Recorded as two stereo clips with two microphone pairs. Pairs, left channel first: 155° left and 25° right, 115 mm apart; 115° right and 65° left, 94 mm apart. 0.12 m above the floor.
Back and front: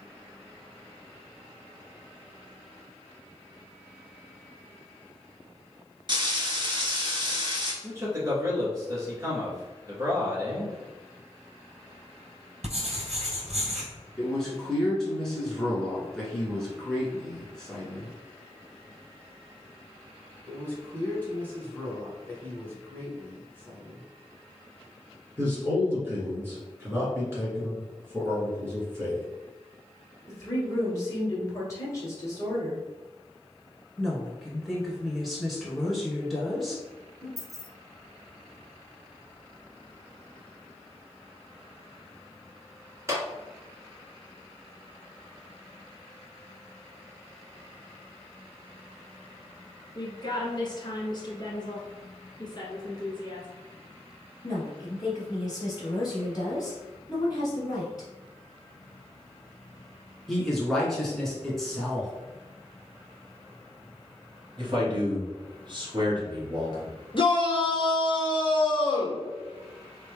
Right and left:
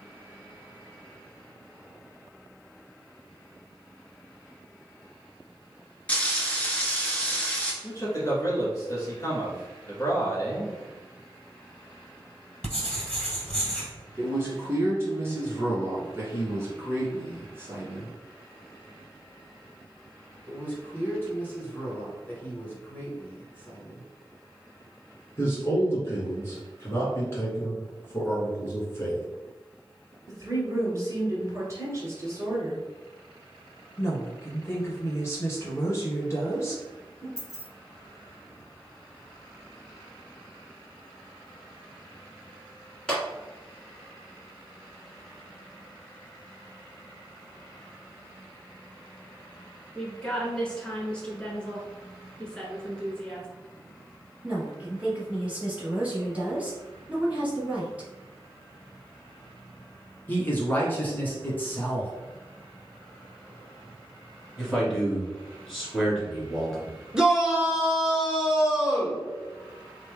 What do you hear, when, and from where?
6.1 s frying: 40° right, 1.0 m
7.8 s a man speaking: 75° right, 1.5 m
12.6 s writing: 30° right, 1.8 m
14.2 s a man speaking: 70° left, 1.1 m
20.5 s a man speaking: 150° right, 1.4 m
25.4 s a man speaking: 75° right, 1.6 m
30.3 s a woman speaking: 105° left, 1.7 m
34.0 s a woman speaking: 110° right, 1.5 m
37.4 s keys jangling: 110° right, 0.8 m
43.1 s a clap: 45° right, 1.5 m
50.0 s a woman speaking: 170° left, 1.3 m
54.4 s a woman speaking: 130° left, 1.8 m
60.3 s a man speaking: 120° right, 1.2 m
64.6 s a man speaking: 25° right, 2.0 m
67.1 s a shout: 145° left, 1.4 m